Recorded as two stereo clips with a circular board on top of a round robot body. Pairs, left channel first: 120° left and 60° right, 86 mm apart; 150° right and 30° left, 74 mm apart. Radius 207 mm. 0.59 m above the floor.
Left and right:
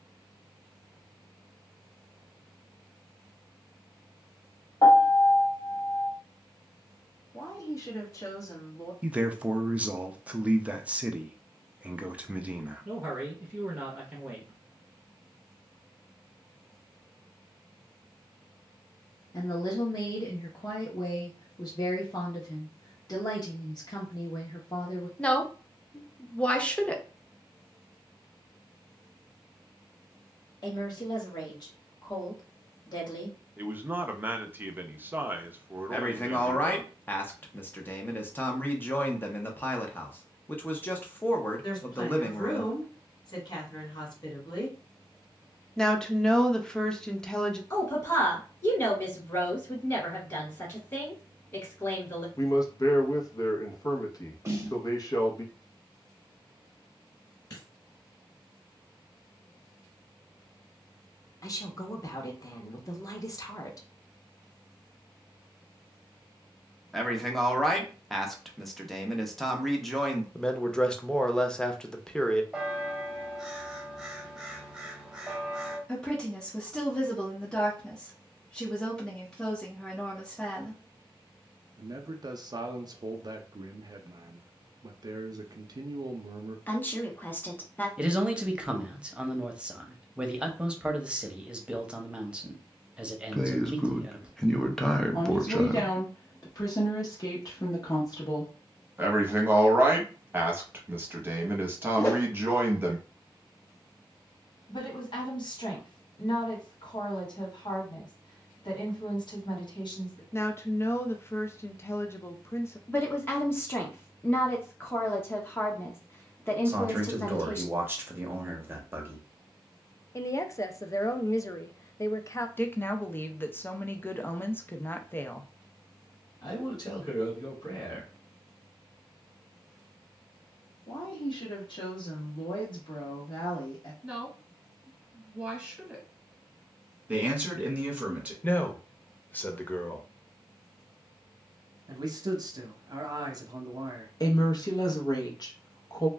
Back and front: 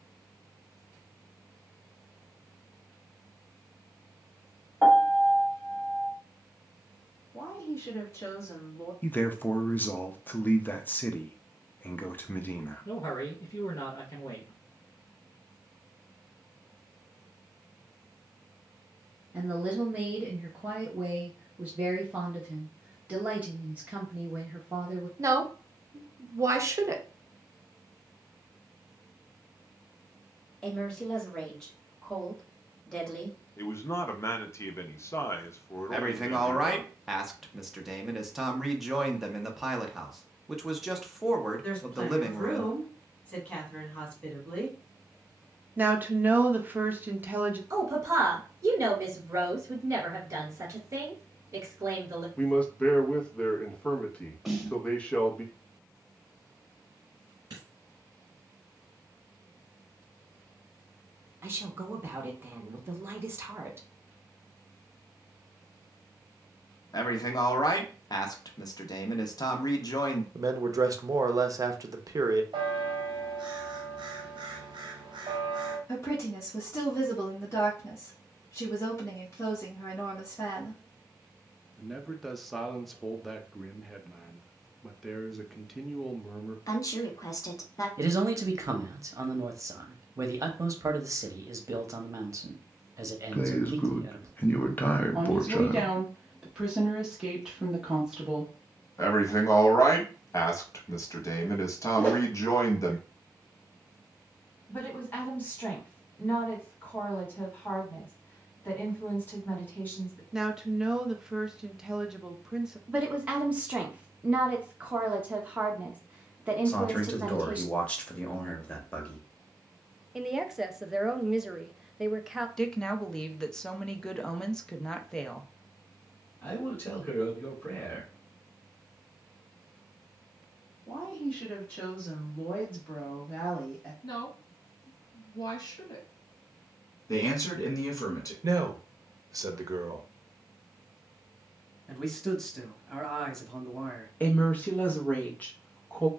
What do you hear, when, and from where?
4.8 s a piano: 130° left, 1.5 m
7.3 s a woman speaking: 165° left, 1.5 m
9.0 s a man speaking: 120° right, 0.7 m
12.8 s a man speaking: 130° right, 0.9 m
19.3 s a woman speaking: 95° left, 0.9 m
25.2 s a woman speaking: 50° left, 0.8 m
30.6 s a woman speaking: 130° left, 1.6 m
33.6 s a man speaking: 120° right, 0.7 m
35.9 s a man speaking: 115° left, 1.0 m
41.6 s a woman speaking: 140° left, 1.8 m
45.8 s a woman speaking: 50° left, 0.8 m
47.7 s a woman speaking: 70° left, 1.6 m
52.4 s a man speaking: 140° left, 1.0 m
54.5 s a snare drum: 55° right, 1.2 m
57.5 s a dropped coin: 70° left, 0.9 m
61.4 s a woman speaking: 80° left, 1.0 m
66.9 s a man speaking: 150° right, 0.9 m
70.3 s a man speaking: 40° left, 0.7 m
72.5 s a bell: 25° left, 0.6 m
75.9 s a woman speaking: 165° right, 1.3 m
81.8 s a man speaking: 60° right, 0.7 m
86.7 s a woman speaking: 175° right, 1.0 m
88.0 s a man speaking: 15° left, 0.9 m
93.3 s a man speaking: 160° right, 0.9 m
95.1 s a woman speaking: 110° left, 1.1 m
99.0 s a man speaking: 120° right, 1.1 m
102.0 s a whoosh: 160° left, 1.4 m
104.7 s a woman speaking: 145° left, 1.8 m
110.3 s a woman speaking: 105° left, 0.6 m
112.9 s a woman speaking: 85° left, 0.9 m
116.7 s a man speaking: 95° right, 1.1 m
120.2 s a woman speaking: 110° left, 0.6 m
122.6 s a woman speaking: 140° left, 0.7 m
126.4 s a man speaking: 150° left, 1.8 m
130.9 s a woman speaking: 140° left, 1.2 m
134.0 s a woman speaking: 135° right, 1.5 m
137.1 s a man speaking: 130° right, 1.5 m
138.4 s a man speaking: 55° left, 0.8 m
141.9 s a man speaking: 65° right, 1.0 m
144.2 s a woman speaking: 145° left, 1.0 m